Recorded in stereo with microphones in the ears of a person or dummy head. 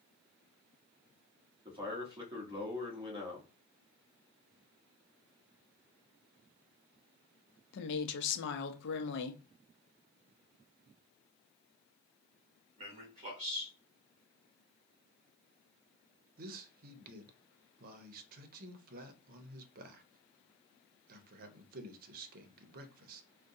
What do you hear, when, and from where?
1.6 s a man speaking: 25° right (ahead or behind), 1.4 m
7.7 s a woman speaking: 65° left (ahead or behind), 0.7 m
12.8 s a man speaking: 35° right (ahead or behind), 1.7 m
16.4 s a man speaking: 50° right (ahead or behind), 0.7 m